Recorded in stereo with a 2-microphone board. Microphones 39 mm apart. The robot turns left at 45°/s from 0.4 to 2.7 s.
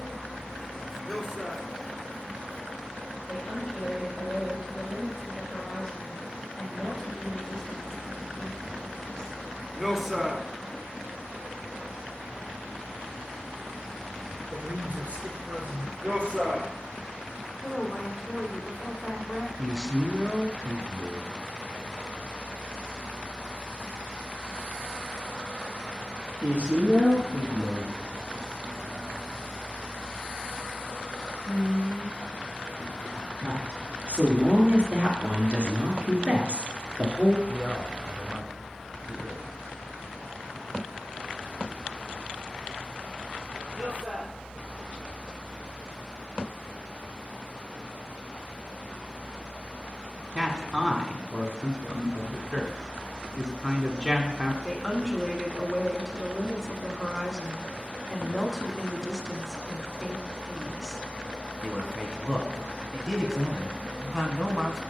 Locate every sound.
1.0 s a man speaking: 5° right (ahead or behind), 1.6 m; by 1.7 s 15° left (ahead or behind), 1.6 m
3.3 s a woman speaking: 15° left (ahead or behind), 3.5 m
9.8 s a man speaking: 5° right (ahead or behind), 1.3 m
14.5 s a man speaking: 50° right (ahead or behind), 2.5 m
16.0 s a man speaking: 40° right (ahead or behind), 3.5 m
17.6 s a woman speaking: 15° left (ahead or behind), 1.5 m
19.6 s a man speaking: 20° right (ahead or behind), 1.1 m
26.4 s a man speaking: 70° right (ahead or behind), 4 m
31.4 s a woman speaking: 25° left (ahead or behind), 3 m
33.4 s a woman speaking: 40° right (ahead or behind), 1.8 m
37.5 s a man speaking: 20° right (ahead or behind), 1.1 m
43.7 s a man speaking: 40° right (ahead or behind), 4 m
50.4 s a man speaking: 25° right (ahead or behind), 1.1 m
54.6 s a woman speaking: 5° right (ahead or behind), 1.0 m
61.6 s a man speaking: 10° right (ahead or behind), 1.4 m